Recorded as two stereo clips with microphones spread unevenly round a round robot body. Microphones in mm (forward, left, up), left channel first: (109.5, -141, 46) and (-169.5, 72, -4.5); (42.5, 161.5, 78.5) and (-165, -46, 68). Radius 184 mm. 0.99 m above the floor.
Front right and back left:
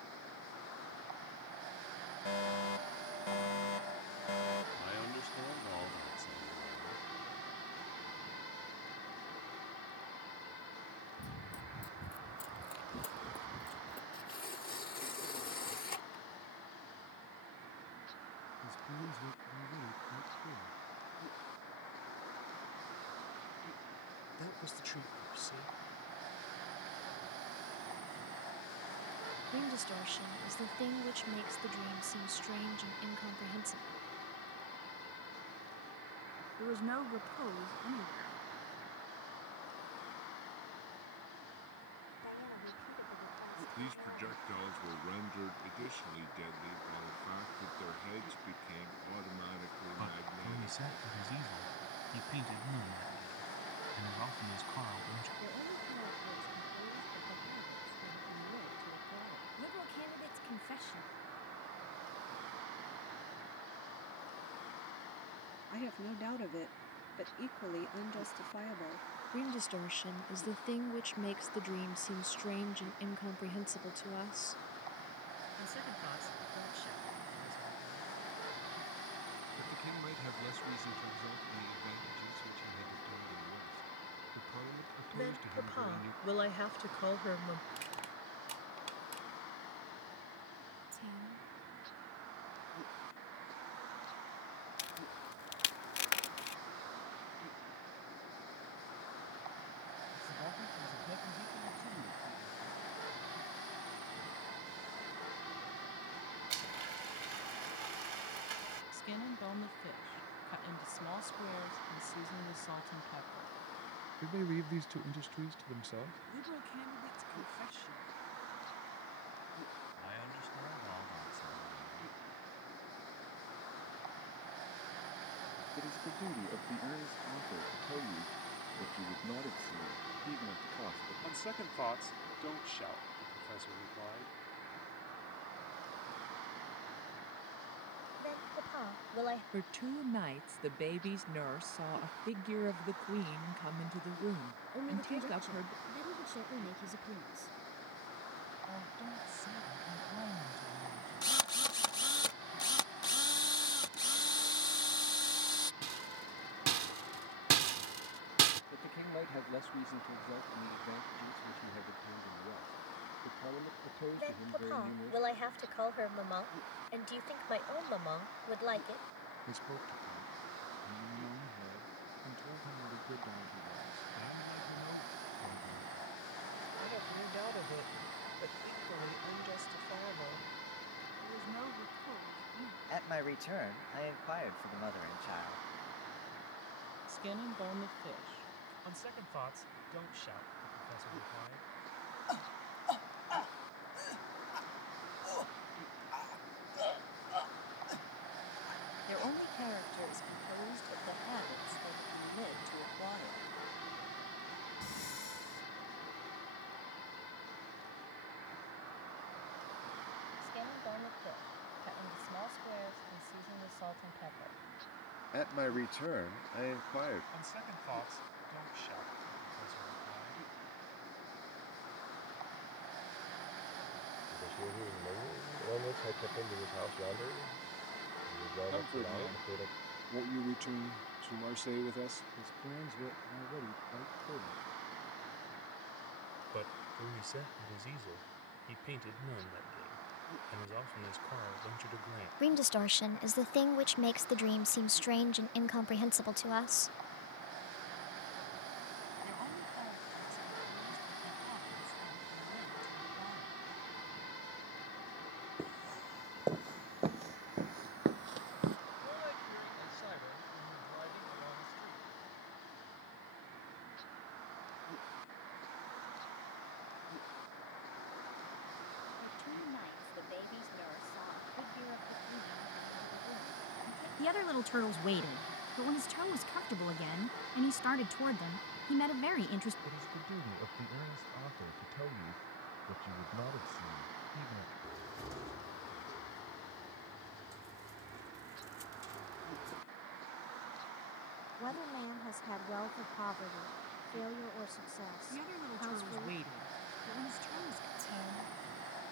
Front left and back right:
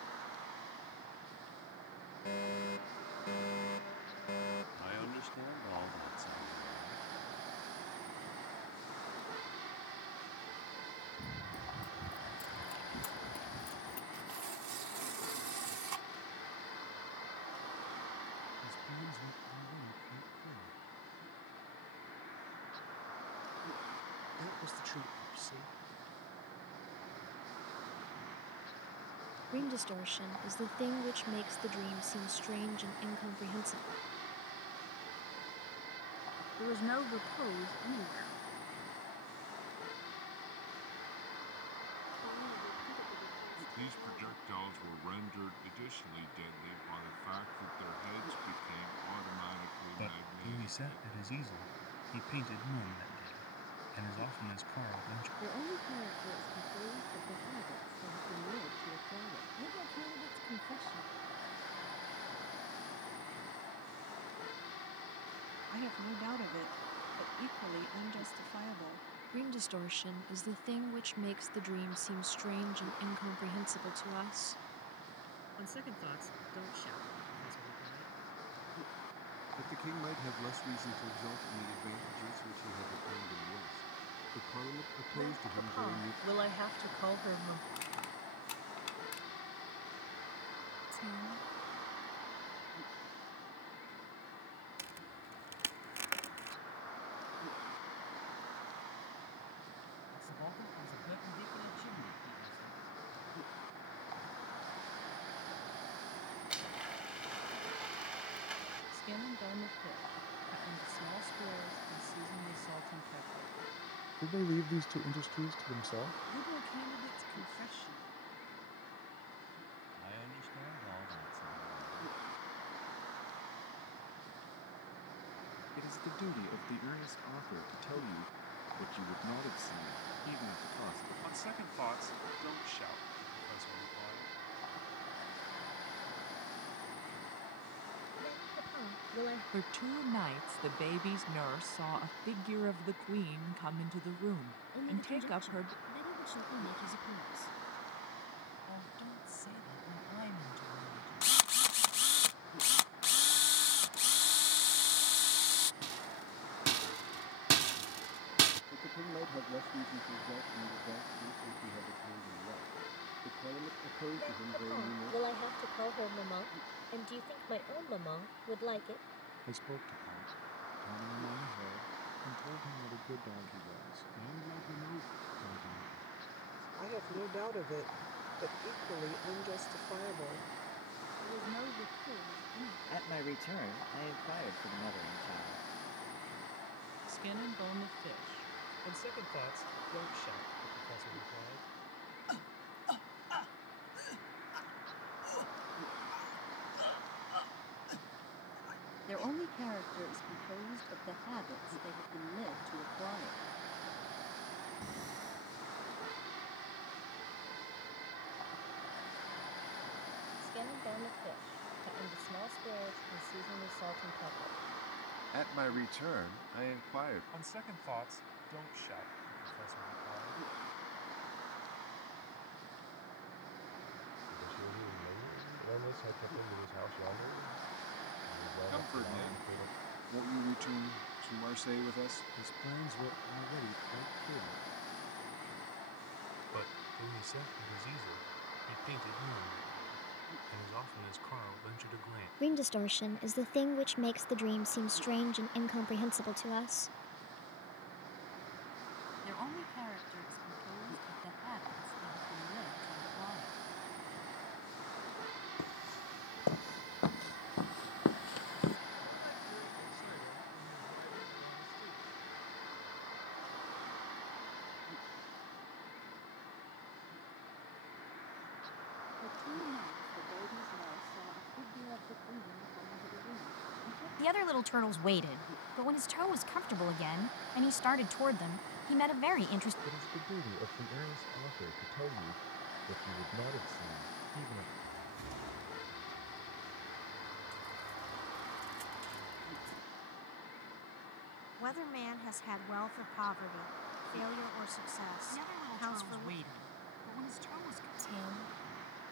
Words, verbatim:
I understand all that, Samuel. His bones look really quite clear. That was the treatment, see? Dream distortion is the thing which makes the dream seem strange and incomprehensible. There was no repose anywhere. These projectiles were rendered additionally deadly by the fact that their heads became automatically but magnetic. When he sat at his easel, he painted Moon that day, and as often as Carl mentioned. The only character is composed of the habits that have been linked to the play. Little candidate's confession. I have no doubt of it, but equally unjustifiable. Dream distortion is the thing which makes the dream seem strange and incomprehensible to us. On second thoughts, don't shout. But the king might have less reason to exalt the advantages which he had obtained in the West. The Parliament proposed to him Papa, new... will I have to call her Mom? Sam? Skin and dome of fish, cut into small squares and seasoned with salt and pepper. Did they leave these two industries to themselves? Liberal candidate's confession. I understand all that, sir. It is the duty of the earnest author to tell you what you would not have seen, even at the cost of... On second thoughts, don't shout, the professor replied. For two nights, the baby's nurse saw a figure of the queen come into the room Only and take up her... Then he would shortly make his appearance. Oh, don't say that I'm into But the king might have less reason to exalt the advantages which he had obtained in the West. The Parliament proposed to him very numerous... Will I have to call her Mama? And do you think my own Mama would like it? They spoke to him, patting him on the head, and told him what a good dog he was, and he let him know something. I have no doubt of it, but equally unjustifiable. There was no repose. At my return, I inquired for the mother and child. Skin and bone of fish. On second thoughts, don't shout, the professor replied. Their only character is composed of the habits that have been led to acquire. Skin and bone of fish, cut into small squares and seasoned with salt and pepper. At my return, I inquired. On second thoughts, don't shout, the professor replied. Was he when this had kept into his house wandering? Comfort me. Won't you return to Marseille with us? His plans were already quite clear. But when he sat at his easel, he painted Moon that day, and as often as Carl ventured a glance. Dream distortion is the thing which makes the dream seem strange and incomprehensible to us. Their only characters composed of the habits that have been led to acquire. The other little turtles waited, but when his toe was comfortable again, and he started toward them, he met a very interesting... It is the duty of the earnest author to tell you what you would not have seen, even if... Whether man has had wealth or poverty, failure or success... The other little turtles waited, but when his toe was ten...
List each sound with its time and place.
2.2 s a fire alarm: 20° right
4.7 s a man speaking: 10° left
11.2 s running footsteps: 20° right; by 14.0 s 55° left
14.1 s tearing paper: 105° right
18.6 s a man speaking: 25° left
24.4 s a man speaking: 80° right
29.5 s a woman speaking: 160° left
36.6 s a woman speaking: 95° left
42.2 s a woman speaking: straight ahead
43.8 s a man speaking: 155° right
50.0 s a man speaking: 105° left
55.4 s a woman speaking: 140° left
59.6 s a woman speaking: 60° right
65.7 s a woman speaking: 105° right
69.3 s a woman speaking: 110° right
75.6 s a man speaking: 165° left
79.6 s a man speaking: 145° left
85.1 s a woman speaking: 95° right
87.7 s crushing: 70° left
90.9 s a woman speaking: 145° left
94.8 s a crack: 50° right
100.1 s a man speaking: 75° left
106.5 s a blender: 140° left
108.9 s a woman speaking: 80° right
114.2 s a man speaking: 120° left
116.3 s a woman speaking: 95° left
120.0 s a man speaking: 60° right
125.8 s a man speaking: 60° left
131.2 s a man speaking: 115° right
138.2 s a woman speaking: 20° right
139.5 s a woman speaking: 155° right
144.7 s a woman speaking: 70° left
148.7 s a woman speaking: 60° left
151.2 s a drill: 45° left
155.8 s a rattle: 170° right
158.7 s a man speaking: 55° right
164.2 s a woman speaking: 30° right
169.5 s a man speaking: 175° left
174.2 s a man speaking: 30° right
176.8 s a woman speaking: 145° left
181.2 s a woman speaking: 170° left
182.9 s a man speaking: 20° right
187.1 s a woman speaking: 155° right
188.8 s a man speaking: 105° left
192.3 s a shout: 5° right
199.1 s a woman speaking: 40° right
204.8 s breathing: 55° right
210.4 s a woman speaking: 155° left
215.3 s a man speaking: 105° right
217.3 s a man speaking: 145° left
224.3 s a man speaking: 125° right
228.7 s a man speaking: 150° right
232.4 s a man speaking: 60° left
236.5 s a man speaking: 150° right
242.4 s a woman speaking: 20° right
249.2 s a woman speaking: 140° left
255.6 s footsteps: 55° left; by 258.8 s 85° left
259.0 s a woman speaking: 10° right
269.2 s a woman speaking: 55° right
274.2 s a woman speaking: 25° left
279.9 s a man speaking: straight behind
284.8 s a cupboard door: 135° right
291.6 s a woman speaking: 45° left
295.3 s a woman speaking: 150° right
298.0 s a woman speaking: 155° left